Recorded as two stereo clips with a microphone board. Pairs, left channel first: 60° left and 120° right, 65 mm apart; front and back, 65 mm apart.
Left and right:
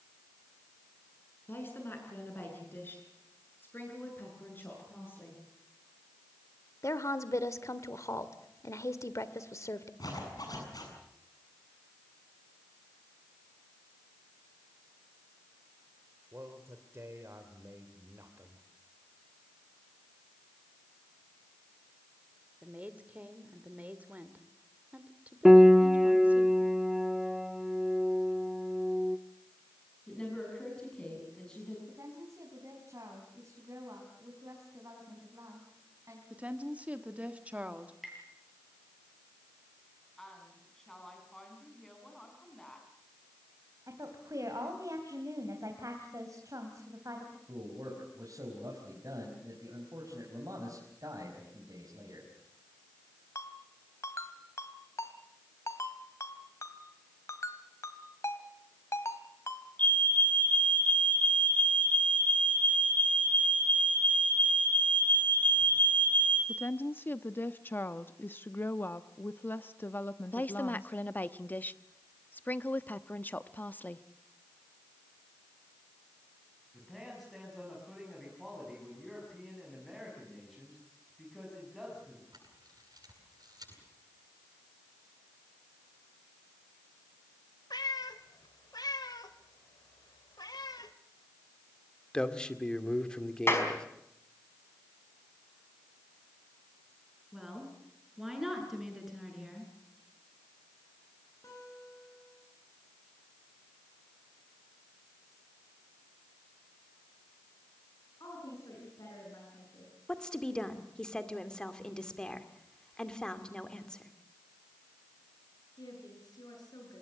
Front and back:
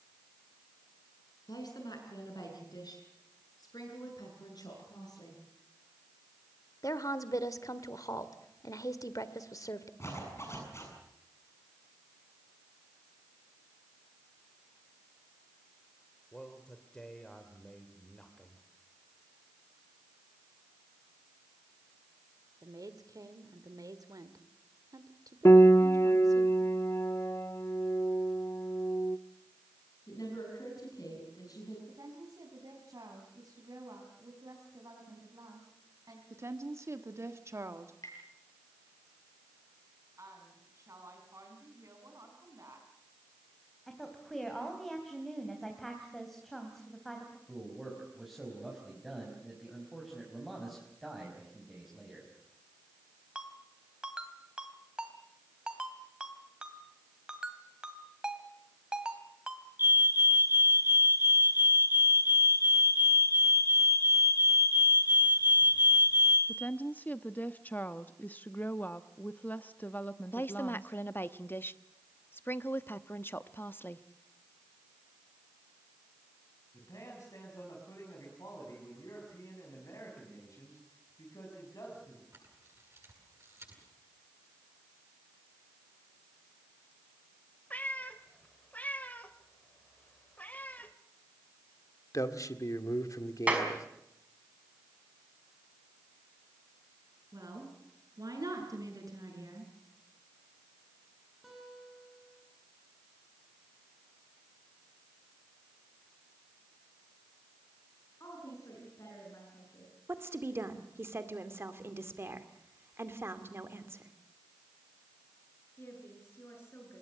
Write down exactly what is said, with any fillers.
Place the mackerel in a baking dish. Sprinkle with pepper and chopped parsley. There Hans bid us come to a halt, and a hasty breakfast was served. Well, today I've made nothing. The maids came and the maids went, and it never occurred to Kate that she had the tendency of the deaf child is to grow up with less development of life, and the tendency of the deaf child. And shall I find you here when I come back? I felt queer all the afternoon as I packed those trunks for the five o'clock. The work was so roughly done that the unfortunate Romanus died a few days later. The tendency of the deaf child is to grow up with less development of life. Place the mackerel in a baking dish. Sprinkle with pepper and chopped parsley. Japan stands on a footing of equality with European and American nations because it does possess. Doves should be removed from the gateways. Well, why not? Demanded Thénardier. All things are better in life like this. What's to be done? He said to himself in despair, and found no answer. Dear Beast, you are so good.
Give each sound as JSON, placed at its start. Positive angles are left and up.
{"t": 1.5, "sound": "a woman speaking", "azimuth_deg": 5, "distance_m": 7.0}
{"t": 6.8, "sound": "a woman speaking", "azimuth_deg": 25, "distance_m": 1.7}
{"t": 10.0, "sound": "a zipper", "azimuth_deg": 45, "distance_m": 7.5}
{"t": 16.3, "sound": "a man speaking", "azimuth_deg": -75, "distance_m": 2.5}
{"t": 22.6, "sound": "a woman speaking", "azimuth_deg": 175, "distance_m": 2.0}
{"t": 25.4, "sound": "a piano", "azimuth_deg": -35, "distance_m": 0.7}
{"t": 30.1, "sound": "a woman speaking", "azimuth_deg": -15, "distance_m": 6.5}
{"t": 31.9, "sound": "a woman speaking", "azimuth_deg": -155, "distance_m": 4.5}
{"t": 36.3, "sound": "a woman speaking", "azimuth_deg": 180, "distance_m": 1.5}
{"t": 38.0, "sound": "tapping", "azimuth_deg": -30, "distance_m": 8.0}
{"t": 40.2, "sound": "a woman speaking", "azimuth_deg": 140, "distance_m": 6.5}
{"t": 43.9, "sound": "a woman speaking", "azimuth_deg": -90, "distance_m": 3.5}
{"t": 47.5, "sound": "a man speaking", "azimuth_deg": -95, "distance_m": 5.5}
{"t": 53.4, "sound": "a ringtone", "azimuth_deg": 105, "distance_m": 2.5}
{"t": 59.8, "sound": "a fire alarm", "azimuth_deg": -10, "distance_m": 7.0}
{"t": 66.5, "sound": "a woman speaking", "azimuth_deg": 35, "distance_m": 0.7}
{"t": 70.3, "sound": "a woman speaking", "azimuth_deg": 20, "distance_m": 0.9}
{"t": 76.7, "sound": "a man speaking", "azimuth_deg": -30, "distance_m": 6.0}
{"t": 82.3, "sound": "a camera shutter", "azimuth_deg": -135, "distance_m": 9.5}
{"t": 87.7, "sound": "a cat meowing", "azimuth_deg": 65, "distance_m": 1.1}
{"t": 92.1, "sound": "a man speaking", "azimuth_deg": -15, "distance_m": 1.8}
{"t": 93.5, "sound": "a clap", "azimuth_deg": 110, "distance_m": 5.0}
{"t": 97.3, "sound": "a woman speaking", "azimuth_deg": 155, "distance_m": 8.0}
{"t": 101.4, "sound": "a guitar", "azimuth_deg": 90, "distance_m": 9.5}
{"t": 108.2, "sound": "a woman speaking", "azimuth_deg": 30, "distance_m": 7.0}
{"t": 110.1, "sound": "a woman speaking", "azimuth_deg": 135, "distance_m": 2.5}
{"t": 115.8, "sound": "a woman speaking", "azimuth_deg": 50, "distance_m": 9.0}